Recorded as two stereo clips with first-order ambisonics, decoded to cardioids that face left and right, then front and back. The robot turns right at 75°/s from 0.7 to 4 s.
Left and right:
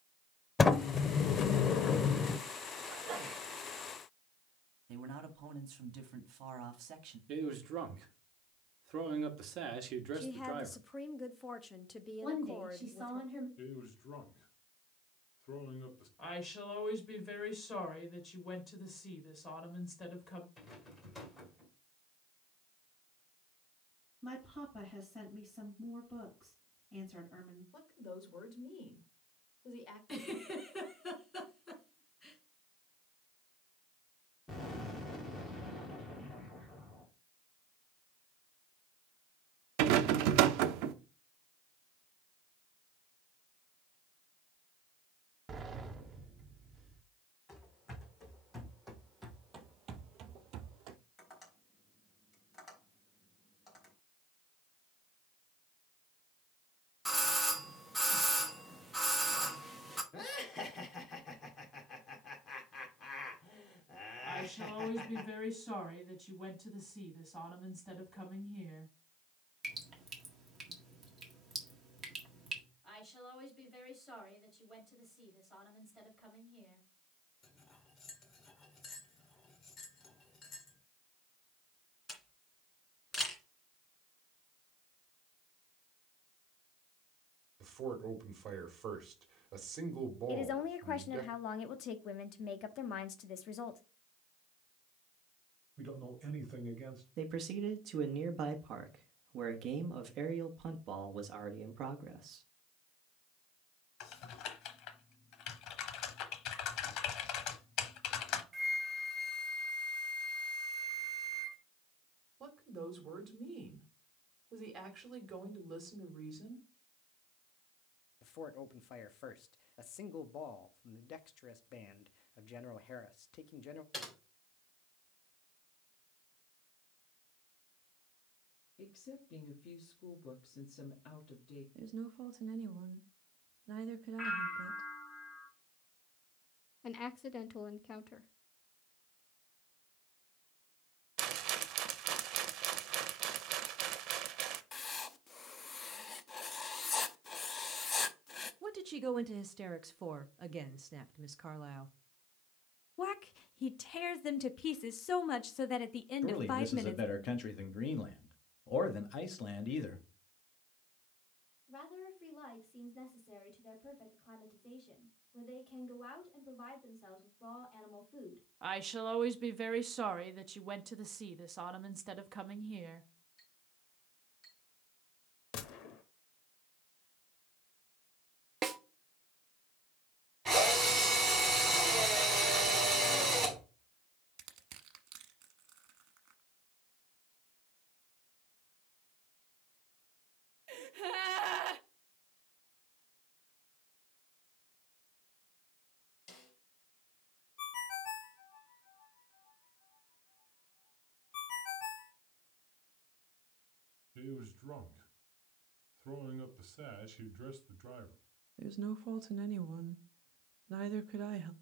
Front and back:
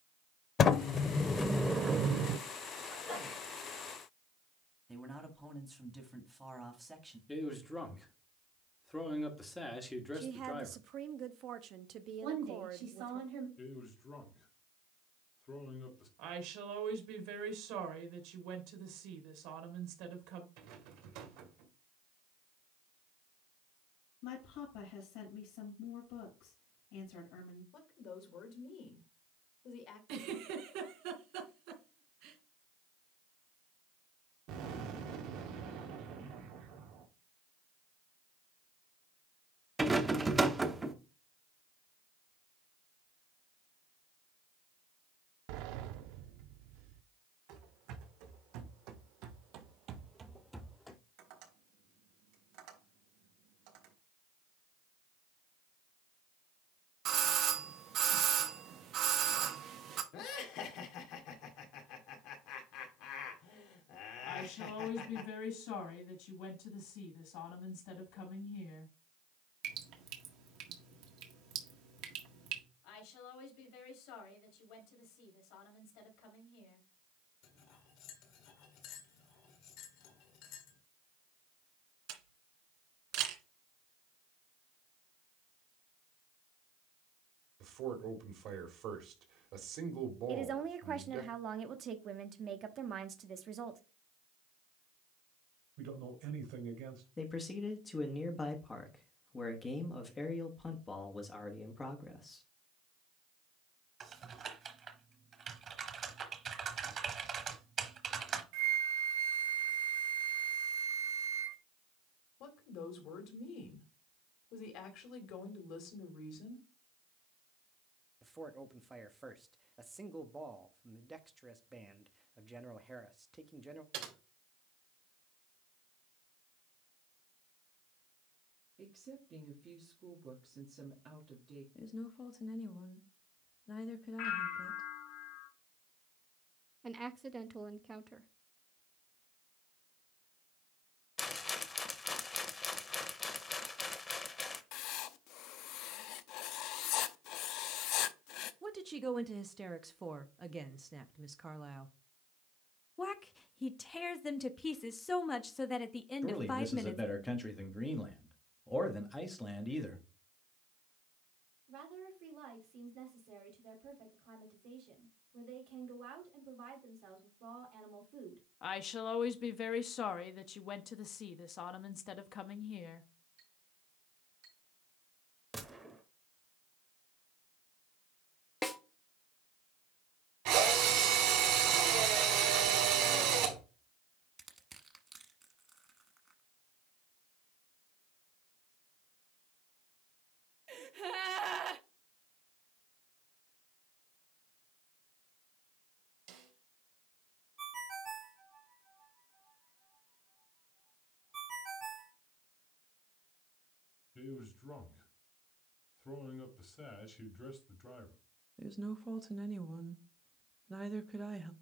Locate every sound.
0.6 s a sliding door: 30° left, 0.5 m; by 2.4 s 155° left, 0.5 m
2.9 s a sneeze: 70° right, 1.4 m; by 3.5 s 25° right, 1.4 m
4.9 s a man speaking: 95° right, 1.5 m
7.3 s a man speaking: 80° right, 1.3 m
10.1 s a woman speaking: 160° left, 0.8 m
12.2 s a woman speaking: 175° left, 3.5 m
13.6 s a man speaking: 60° left, 1.8 m
16.2 s a woman speaking: 160° left, 2.5 m
20.6 s a rattle: 170° left, 1.9 m
24.2 s a woman speaking: 10° left, 4 m
27.7 s a woman speaking: 45° left, 2 m
30.1 s a giggle: 165° left, 3 m
34.5 s an explosion: 165° left, 2.5 m
39.8 s a rattle: 100° right, 0.7 m
45.5 s a sliding door: 160° right, 0.6 m
47.5 s running footsteps: 165° left, 3 m; by 51.0 s 70° right, 1.3 m
51.2 s tapping: 165° left, 4 m
57.0 s a doorbell: 175° right, 1.0 m
60.1 s laughter: 25° left, 2 m
64.2 s a woman speaking: 10° left, 4.5 m
69.6 s dripping: 165° right, 1.7 m
72.8 s a woman speaking: straight ahead, 3.5 m
77.4 s cutlery clinking: 25° left, 1.7 m
82.1 s a camera shutter: 170° left, 2 m
87.6 s a man speaking: 140° right, 1.9 m
90.3 s a woman speaking: 125° left, 0.9 m
95.8 s a man speaking: 160° right, 2.5 m
97.2 s a man speaking: 65° right, 1.1 m
104.0 s typing on a keyboard: 120° left, 1.0 m
108.5 s a flute: 170° right, 1.0 m
112.4 s a woman speaking: 30° right, 2 m
118.2 s a man speaking: 100° left, 0.7 m
123.9 s typing on a keyboard: 175° left, 3.5 m
128.8 s a woman speaking: 125° left, 1.7 m
131.8 s a woman speaking: 60° right, 0.9 m
134.2 s a bell: 15° left, 1.3 m
136.8 s a woman speaking: 115° left, 0.5 m
141.2 s a rattle: 70° right, 0.7 m
144.7 s writing: 20° left, 0.5 m
148.6 s a woman speaking: 120° right, 0.6 m
153.0 s a woman speaking: 70° left, 0.6 m
156.2 s a man speaking: 80° left, 1.2 m
161.7 s a woman speaking: 160° left, 2.5 m
168.6 s a woman speaking: 40° right, 0.6 m
173.4 s a clink: 170° left, 5 m
175.5 s a gunshot: 100° left, 0.8 m
178.6 s a snare drum: 75° right, 0.6 m
180.4 s a drill: 165° right, 4 m
184.4 s crushing: 105° right, 1.0 m
190.7 s a gasp: 120° right, 0.6 m
196.3 s a snare drum: 145° left, 3.5 m
197.6 s a ringtone: 110° left, 0.8 m
204.2 s a man speaking: 70° right, 1.4 m
208.6 s a woman speaking: 100° right, 0.8 m